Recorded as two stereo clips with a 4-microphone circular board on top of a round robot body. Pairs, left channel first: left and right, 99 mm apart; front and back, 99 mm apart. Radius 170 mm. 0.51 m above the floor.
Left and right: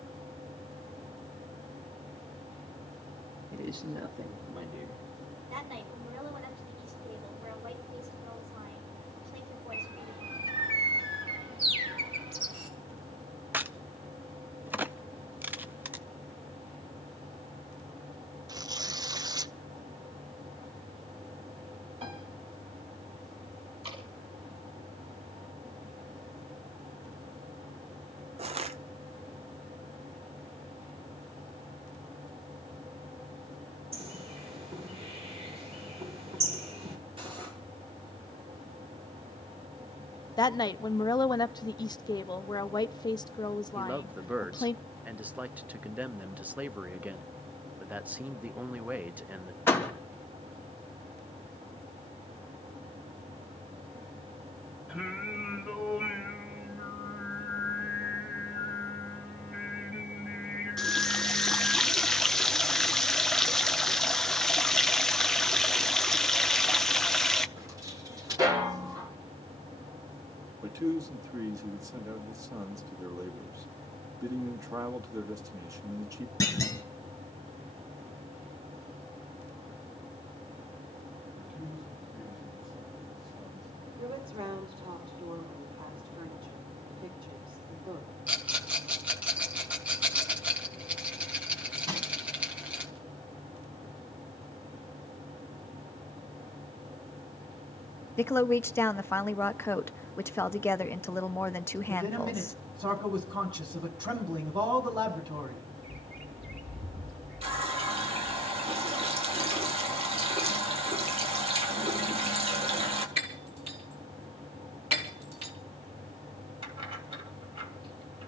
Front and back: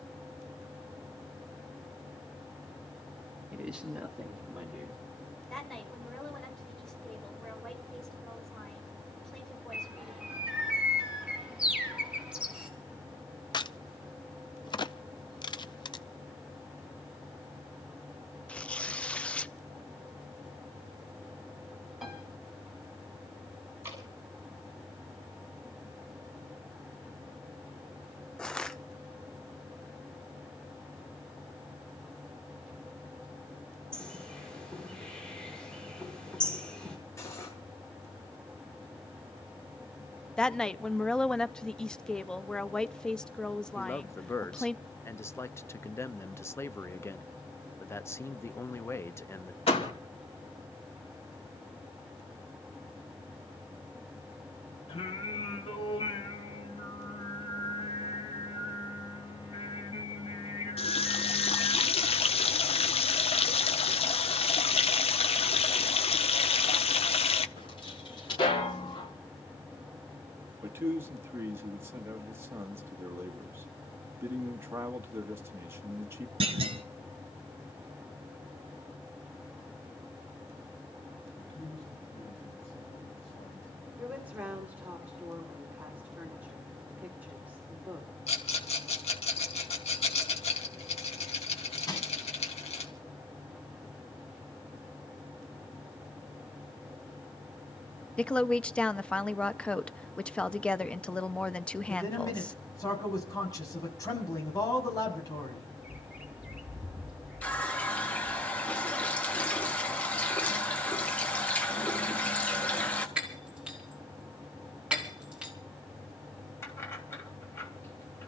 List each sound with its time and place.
3.5 s a man speaking: 105° right, 1.3 m; by 5.1 s 100° right, 3.5 m
5.5 s a woman speaking: 85° right, 5.5 m
9.7 s a bird: 100° right, 4.5 m
13.5 s a crack: 25° right, 0.7 m
18.5 s tearing paper: 70° right, 0.6 m
22.0 s a piano: 90° right, 6.5 m
23.8 s dripping: 115° right, 7.5 m
28.4 s crushing: 80° right, 0.6 m
33.9 s a bird: 80° right, 6.5 m
37.2 s cutlery clinking: 60° right, 9 m
40.4 s a woman speaking: 80° left, 0.7 m
43.8 s a man speaking: 30° right, 0.7 m
49.7 s a door slam: 20° left, 3 m
54.9 s singing: 10° right, 3.5 m
60.8 s a running tap: 5° left, 0.8 m
67.6 s footsteps: 30° right, 8 m; by 69.1 s 45° right, 8 m
70.6 s a man speaking: 125° right, 1.5 m
76.4 s a clunk: 150° left, 0.7 m
81.4 s a man speaking: 10° right, 7 m
84.0 s a woman speaking: 110° right, 3 m
88.3 s a rattle: 15° right, 2.5 m
91.9 s crushing: 50° right, 5 m
98.2 s a woman speaking: 65° left, 0.9 m
101.9 s a man speaking: 50° right, 7.5 m
105.8 s a bird: 105° right, 2.5 m
107.4 s a running tap: 75° right, 2 m
113.2 s breaking glass: 100° right, 3.5 m
116.6 s keys jangling: 65° right, 3 m